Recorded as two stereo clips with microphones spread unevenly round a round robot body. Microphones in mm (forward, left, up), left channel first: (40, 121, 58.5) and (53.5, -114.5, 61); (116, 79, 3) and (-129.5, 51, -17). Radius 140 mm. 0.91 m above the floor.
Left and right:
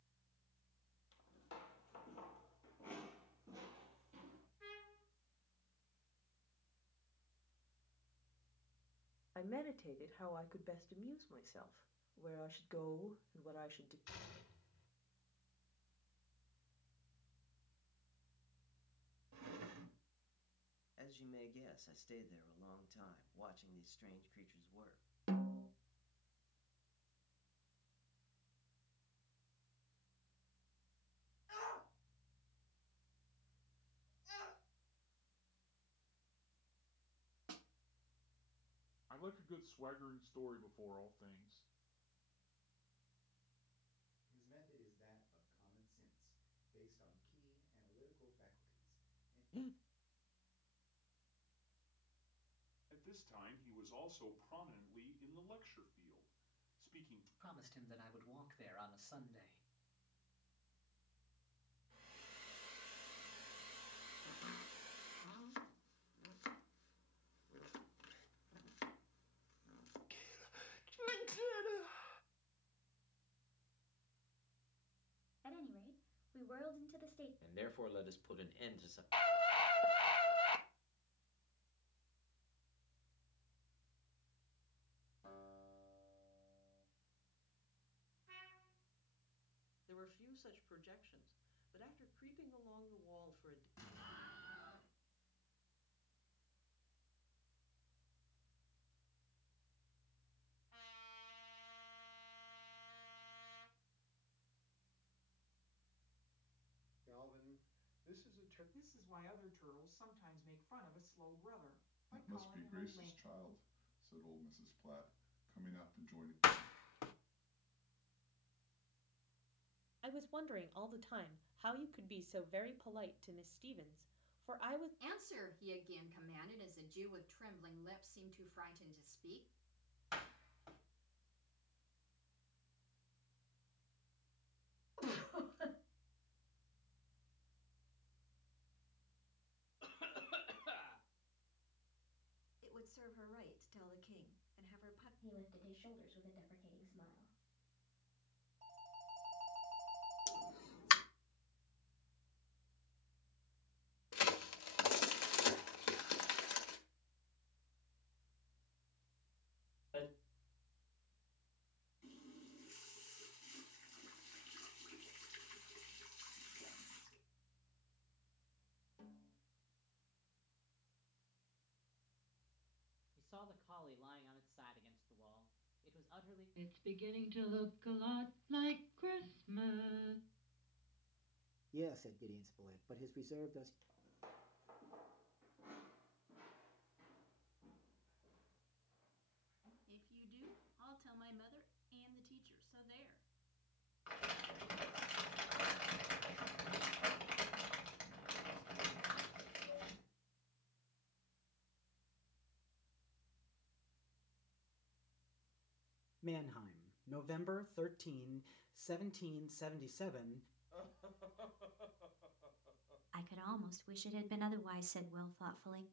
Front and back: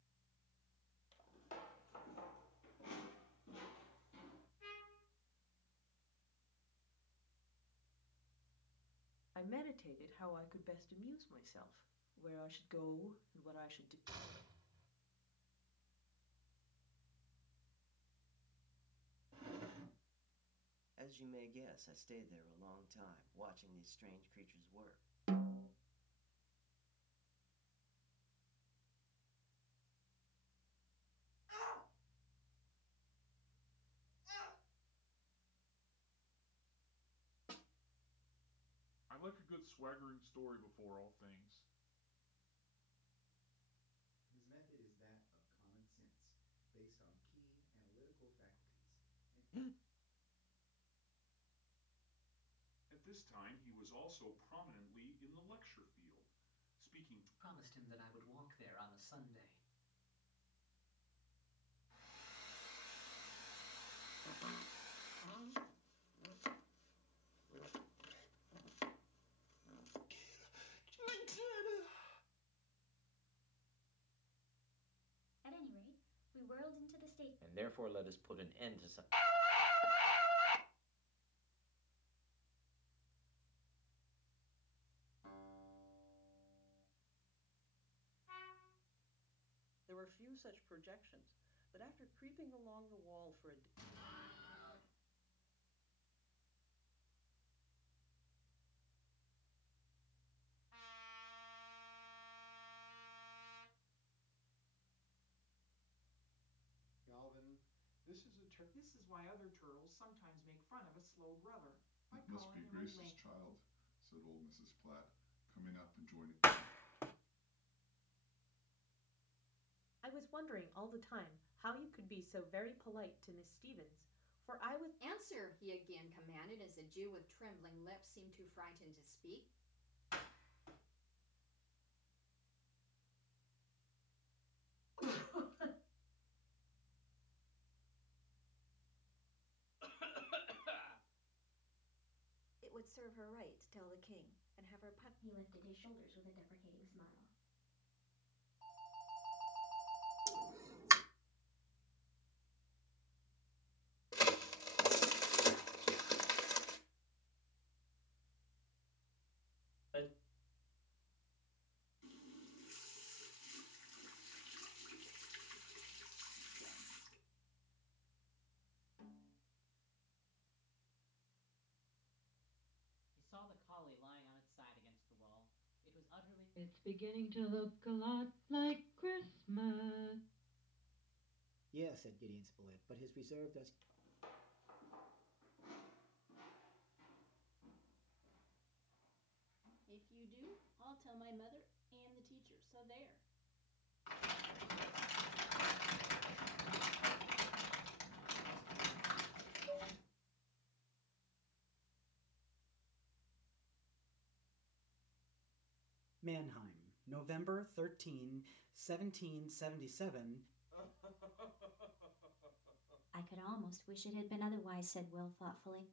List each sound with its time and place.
1.1 s footsteps: 65° left, 2 m; by 4.5 s 40° right, 2.0 m
4.6 s a trumpet: 5° left, 5 m
9.3 s a woman speaking: 15° left, 1.3 m
14.1 s a gunshot: 115° left, 1.5 m
19.3 s a drawer: 100° right, 0.9 m
21.0 s a man speaking: 130° left, 1.0 m
25.3 s a snare drum: 130° right, 0.6 m
31.5 s a shout: 35° left, 4 m
37.5 s a snare drum: 65° right, 1.3 m
39.1 s a man speaking: 25° left, 0.9 m
44.3 s a man speaking: 35° left, 3.5 m
49.5 s breathing: 25° left, 0.6 m
52.9 s a man speaking: 20° left, 7 m
57.4 s a man speaking: 5° left, 6 m
61.9 s a hair dryer: 20° right, 3.5 m
64.2 s chopping: 60° left, 0.9 m
70.1 s a sneeze: 25° left, 0.6 m
75.4 s a woman speaking: 10° left, 2 m
77.4 s a man speaking: 110° left, 1.4 m
79.1 s a scream: 30° left, 1.5 m
85.2 s a guitar: 35° left, 4.5 m
88.3 s a trumpet: 40° right, 1.7 m
89.9 s a woman speaking: 105° left, 1.4 m
93.8 s an explosion: 15° left, 3.5 m
100.7 s a trumpet: 30° left, 5 m
107.1 s a man speaking: 5° right, 3.5 m
108.7 s a woman speaking: 15° left, 6 m
112.1 s a man speaking: straight ahead, 7 m
116.4 s a door slam: 90° left, 0.7 m
120.0 s a woman speaking: 70° right, 0.8 m
125.0 s a woman speaking: 50° right, 1.7 m
130.1 s a door slam: straight ahead, 5.5 m
135.0 s a giggle: 5° left, 6 m
139.8 s a cough: 25° left, 2.5 m
142.6 s a woman speaking: 90° left, 1.6 m
145.2 s a woman speaking: 30° left, 4.5 m
148.6 s a phone ringing: 25° right, 1.2 m
150.3 s a pop: 110° left, 0.6 m
154.1 s a crack: 80° left, 1.3 m
159.9 s hammering: 40° left, 3 m
162.0 s a running tap: 30° left, 5 m
169.0 s a snare drum: 30° left, 3.5 m
173.2 s a man speaking: straight ahead, 1.2 m
176.6 s singing: 70° right, 1.1 m
181.7 s a man speaking: 155° right, 0.5 m
183.8 s footsteps: 15° right, 1.5 m; by 190.7 s straight ahead, 6 m
189.9 s a woman speaking: 95° right, 1.6 m
194.1 s crumpling: straight ahead, 3.5 m
199.7 s dishes clattering: 115° left, 1.0 m
206.2 s a man speaking: 155° left, 0.7 m
210.7 s laughter: 5° left, 2.5 m
213.1 s a woman speaking: 65° right, 0.8 m